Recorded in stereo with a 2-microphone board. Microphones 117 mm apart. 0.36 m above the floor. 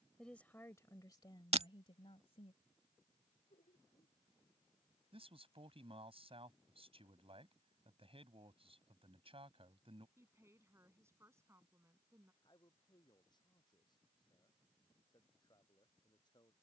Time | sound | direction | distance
0.2 | a woman speaking | 5° left (ahead or behind) | ?
1.5 | breaking glass | 55° right (ahead or behind) | ?
3.5 | laughter | 80° left | ?
5.1 | a man speaking | 50° right (ahead or behind) | ?
10.2 | a woman speaking | 25° right (ahead or behind) | ?
12.4 | a man speaking | 35° left (ahead or behind) | ?